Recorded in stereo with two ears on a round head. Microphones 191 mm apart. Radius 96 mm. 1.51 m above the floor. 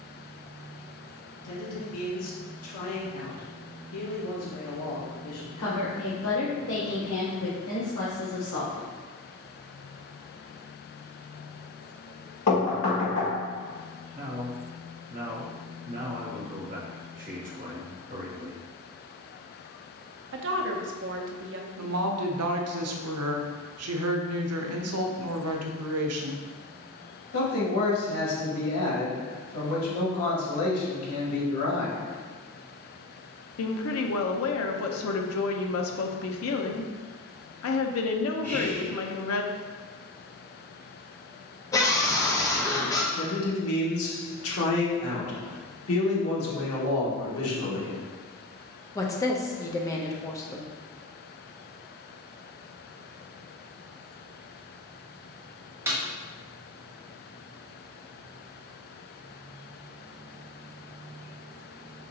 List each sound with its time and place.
1.4 s a man speaking: 80° left, 0.9 m
5.6 s a woman speaking: 70° left (ahead or behind), 1.1 m
12.5 s knocking: 80° left, 1.7 m
14.2 s a man speaking: 40° right (ahead or behind), 1.2 m
20.3 s a woman speaking: 60° right (ahead or behind), 0.6 m
21.8 s a woman speaking: 75° right (ahead or behind), 0.6 m
27.3 s a man speaking: 75° left (ahead or behind), 1.7 m
33.6 s a woman speaking: 75° left (ahead or behind), 0.7 m
38.4 s whispering: 10° left (ahead or behind), 1.5 m
41.7 s a scream: 15° left (ahead or behind), 1.0 m
43.1 s a man speaking: 75° left (ahead or behind), 1.3 m
49.0 s a woman speaking: 15° left (ahead or behind), 0.6 m
55.9 s a snare drum: 10° right (ahead or behind), 1.1 m